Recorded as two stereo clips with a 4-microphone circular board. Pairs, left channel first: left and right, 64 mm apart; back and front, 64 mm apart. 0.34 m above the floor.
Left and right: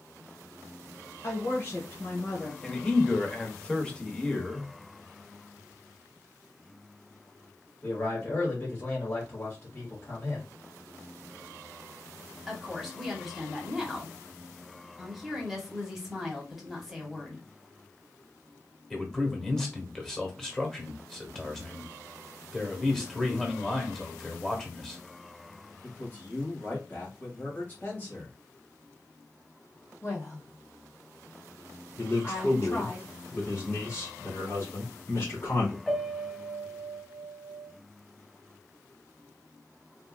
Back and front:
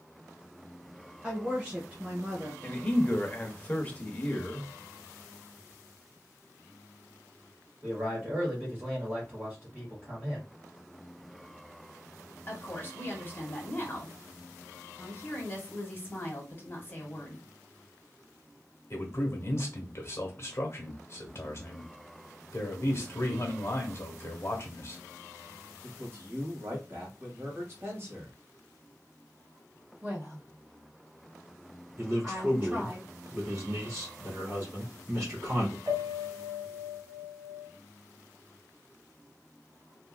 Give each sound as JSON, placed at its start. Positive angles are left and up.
{"t": 1.2, "sound": "a woman speaking", "azimuth_deg": 50, "distance_m": 1.0}
{"t": 2.6, "sound": "a man speaking", "azimuth_deg": 145, "distance_m": 0.9}
{"t": 7.8, "sound": "a man speaking", "azimuth_deg": 45, "distance_m": 1.9}
{"t": 12.5, "sound": "a woman speaking", "azimuth_deg": -175, "distance_m": 1.5}
{"t": 18.9, "sound": "a man speaking", "azimuth_deg": 170, "distance_m": 1.2}
{"t": 25.8, "sound": "a man speaking", "azimuth_deg": 40, "distance_m": 1.9}
{"t": 30.0, "sound": "a woman speaking", "azimuth_deg": 50, "distance_m": 1.9}
{"t": 32.0, "sound": "a man speaking", "azimuth_deg": 45, "distance_m": 2.0}
{"t": 35.9, "sound": "a piano", "azimuth_deg": -10, "distance_m": 1.5}